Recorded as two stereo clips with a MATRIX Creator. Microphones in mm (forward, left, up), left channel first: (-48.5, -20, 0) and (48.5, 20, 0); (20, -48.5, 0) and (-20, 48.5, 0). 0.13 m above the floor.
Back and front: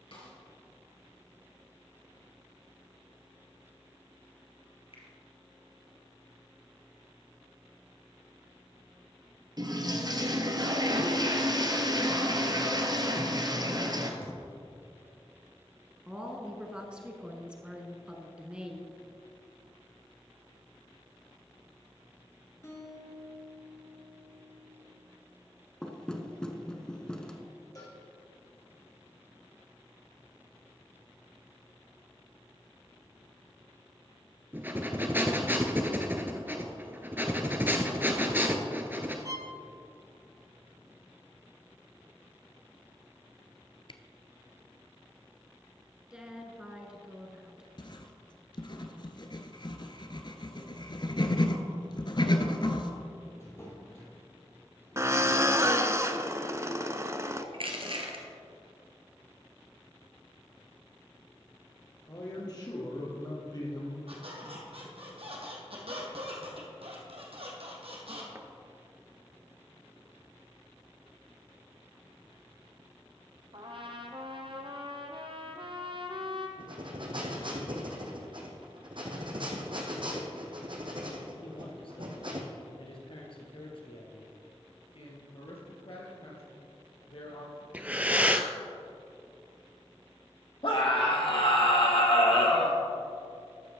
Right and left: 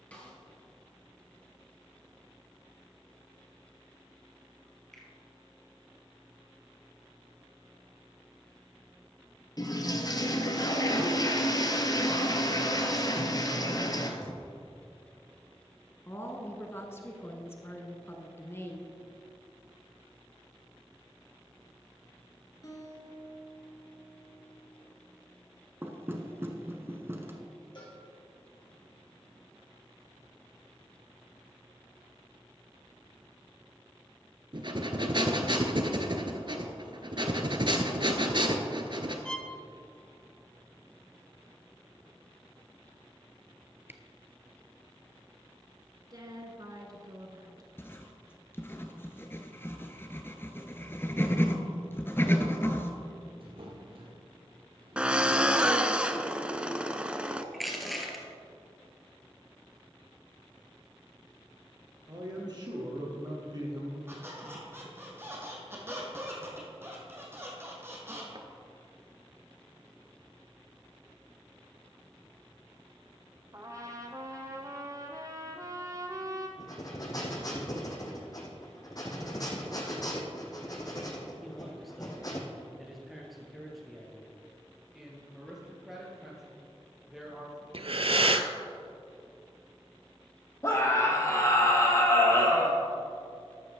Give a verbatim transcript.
All LibriVox recordings are in the public domain. Stand by to go out. I am sure of nothing. He loved to study, and his parents encouraged the idea. In an aristocratic country, there are...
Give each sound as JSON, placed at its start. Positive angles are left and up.
{"t": 0.1, "sound": "a snare drum", "azimuth_deg": -145, "distance_m": 3.0}
{"t": 4.9, "sound": "a finger snap", "azimuth_deg": -155, "distance_m": 3.0}
{"t": 9.6, "sound": "a toilet flushing", "azimuth_deg": -20, "distance_m": 1.2}
{"t": 14.2, "sound": "a thud", "azimuth_deg": -125, "distance_m": 4.5}
{"t": 16.1, "sound": "a woman speaking", "azimuth_deg": -45, "distance_m": 1.2}
{"t": 22.6, "sound": "a guitar", "azimuth_deg": -105, "distance_m": 2.0}
{"t": 25.8, "sound": "knocking", "azimuth_deg": 130, "distance_m": 1.1}
{"t": 27.8, "sound": "a cowbell", "azimuth_deg": -105, "distance_m": 3.0}
{"t": 34.5, "sound": "breathing", "azimuth_deg": 90, "distance_m": 1.1}
{"t": 39.2, "sound": "a violin", "azimuth_deg": 10, "distance_m": 1.0}
{"t": 43.9, "sound": "a camera shutter", "azimuth_deg": 180, "distance_m": 0.8}
{"t": 46.1, "sound": "a woman speaking", "azimuth_deg": 100, "distance_m": 1.3}
{"t": 47.8, "sound": "writing", "azimuth_deg": -130, "distance_m": 0.9}
{"t": 53.4, "sound": "a drawer", "azimuth_deg": 140, "distance_m": 2.5}
{"t": 55.0, "sound": "a drill", "azimuth_deg": 45, "distance_m": 0.6}
{"t": 57.5, "sound": "crushing", "azimuth_deg": 20, "distance_m": 1.8}
{"t": 62.1, "sound": "a man speaking", "azimuth_deg": 155, "distance_m": 3.0}
{"t": 64.1, "sound": "a squeak", "azimuth_deg": 45, "distance_m": 2.5}
{"t": 68.3, "sound": "a thud", "azimuth_deg": 85, "distance_m": 0.9}
{"t": 73.5, "sound": "a trumpet", "azimuth_deg": 55, "distance_m": 1.2}
{"t": 76.6, "sound": "breathing", "azimuth_deg": -15, "distance_m": 2.0}
{"t": 81.4, "sound": "a man speaking", "azimuth_deg": -160, "distance_m": 2.0}
{"t": 84.9, "sound": "a man speaking", "azimuth_deg": -160, "distance_m": 3.5}
{"t": 87.7, "sound": "breathing", "azimuth_deg": 100, "distance_m": 0.7}
{"t": 90.6, "sound": "a scream", "azimuth_deg": -130, "distance_m": 3.5}